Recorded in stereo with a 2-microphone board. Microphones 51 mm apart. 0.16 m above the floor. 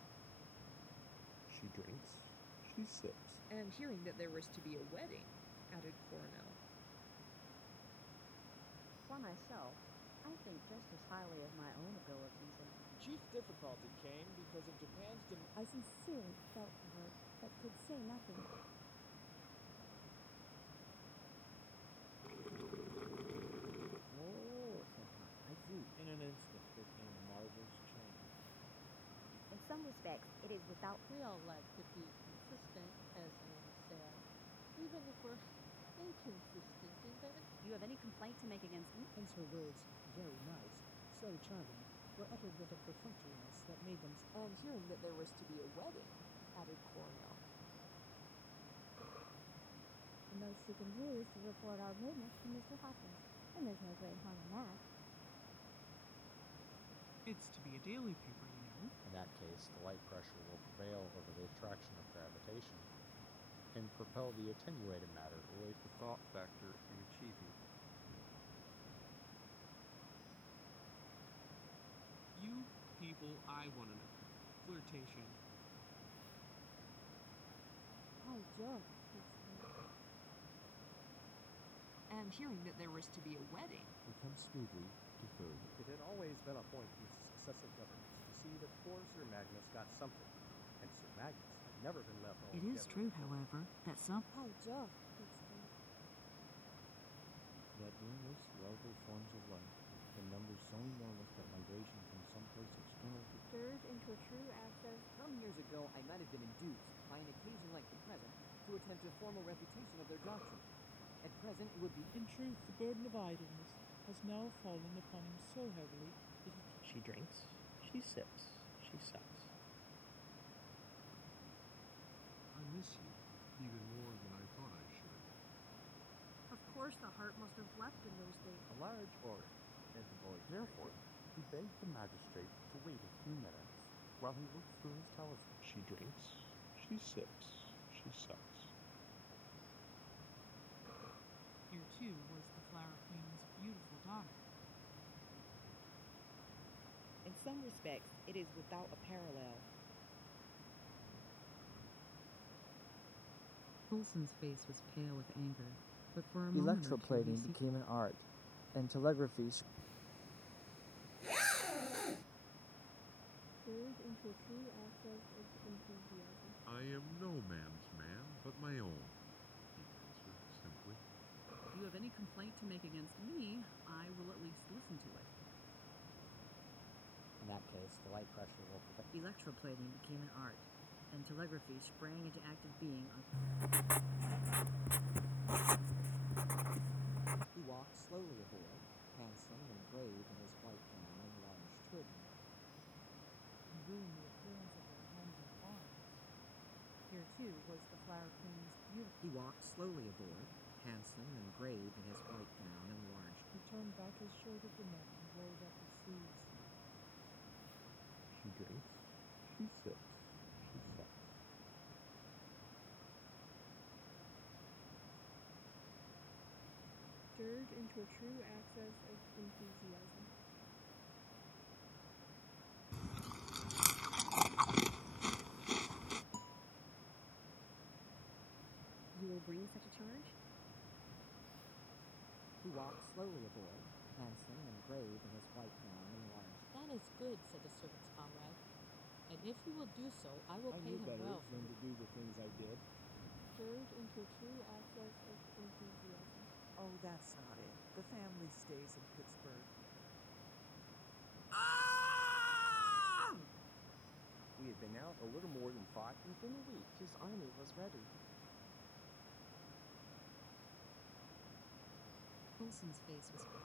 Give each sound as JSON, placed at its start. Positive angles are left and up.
{"t": 1.5, "sound": "a man speaking", "side_deg": 70}
{"t": 3.5, "sound": "a woman speaking", "side_deg": 20}
{"t": 9.1, "sound": "a woman speaking", "side_deg": -85}
{"t": 12.9, "sound": "a man speaking", "side_deg": 0}
{"t": 15.6, "sound": "a woman speaking", "side_deg": 45}
{"t": 22.2, "sound": "boiling", "side_deg": 20}
{"t": 24.1, "sound": "a man speaking", "side_deg": -75}
{"t": 26.0, "sound": "a man speaking", "side_deg": 35}
{"t": 29.5, "sound": "a woman speaking", "side_deg": -65}
{"t": 31.1, "sound": "a woman speaking", "side_deg": -25}
{"t": 37.6, "sound": "a woman speaking", "side_deg": -10}
{"t": 39.2, "sound": "a man speaking", "side_deg": -10}
{"t": 44.3, "sound": "a woman speaking", "side_deg": 70}
{"t": 50.3, "sound": "a woman speaking", "side_deg": -70}
{"t": 57.3, "sound": "a woman speaking", "side_deg": 25}
{"t": 59.0, "sound": "a man speaking", "side_deg": -5}
{"t": 65.8, "sound": "a man speaking", "side_deg": -15}
{"t": 72.3, "sound": "a man speaking", "side_deg": -10}
{"t": 78.2, "sound": "a woman speaking", "side_deg": -50}
{"t": 82.1, "sound": "a woman speaking", "side_deg": -20}
{"t": 84.1, "sound": "a man speaking", "side_deg": 65}
{"t": 85.8, "sound": "a man speaking", "side_deg": 40}
{"t": 92.5, "sound": "a woman speaking", "side_deg": 25}
{"t": 94.3, "sound": "a woman speaking", "side_deg": 70}
{"t": 97.7, "sound": "a man speaking", "side_deg": -45}
{"t": 103.5, "sound": "a woman speaking", "side_deg": 35}
{"t": 105.2, "sound": "a man speaking", "side_deg": 75}
{"t": 112.1, "sound": "a woman speaking", "side_deg": 5}
{"t": 116.8, "sound": "a man speaking", "side_deg": 25}
{"t": 122.5, "sound": "a man speaking", "side_deg": -25}
{"t": 126.5, "sound": "a woman speaking", "side_deg": -35}
{"t": 128.7, "sound": "a man speaking", "side_deg": -60}
{"t": 130.5, "sound": "a man speaking", "side_deg": 50}
{"t": 135.6, "sound": "a man speaking", "side_deg": 20}
{"t": 141.7, "sound": "a woman speaking", "side_deg": 25}
{"t": 147.2, "sound": "a woman speaking", "side_deg": -25}
{"t": 153.9, "sound": "a woman speaking", "side_deg": -25}
{"t": 156.5, "sound": "a man speaking", "side_deg": 70}
{"t": 159.8, "sound": "a zipper", "side_deg": 10}
{"t": 163.6, "sound": "a woman speaking", "side_deg": 65}
{"t": 166.7, "sound": "a man speaking", "side_deg": 25}
{"t": 171.7, "sound": "a woman speaking", "side_deg": -40}
{"t": 177.4, "sound": "a man speaking", "side_deg": 60}
{"t": 179.1, "sound": "a man speaking", "side_deg": -45}
{"t": 183.3, "sound": "writing", "side_deg": -45}
{"t": 187.6, "sound": "a man speaking", "side_deg": 75}
{"t": 193.7, "sound": "a woman speaking", "side_deg": -40}
{"t": 197.1, "sound": "a woman speaking", "side_deg": -80}
{"t": 199.2, "sound": "a man speaking", "side_deg": -45}
{"t": 203.5, "sound": "a woman speaking", "side_deg": -40}
{"t": 208.3, "sound": "a man speaking", "side_deg": -50}
{"t": 217.3, "sound": "a woman speaking", "side_deg": -45}
{"t": 222.9, "sound": "chewing", "side_deg": -5}
{"t": 226.3, "sound": "a guitar", "side_deg": 75}
{"t": 229.1, "sound": "a woman speaking", "side_deg": -30}
{"t": 232.6, "sound": "a man speaking", "side_deg": 45}
{"t": 236.7, "sound": "a woman speaking", "side_deg": -5}
{"t": 240.7, "sound": "a man speaking", "side_deg": -70}
{"t": 243.6, "sound": "a woman speaking", "side_deg": -25}
{"t": 246.8, "sound": "a woman speaking", "side_deg": -50}
{"t": 251.5, "sound": "a scream", "side_deg": 50}
{"t": 254.6, "sound": "a man speaking", "side_deg": 0}
{"t": 256.2, "sound": "a woman speaking", "side_deg": -20}
{"t": 262.6, "sound": "a woman speaking", "side_deg": -5}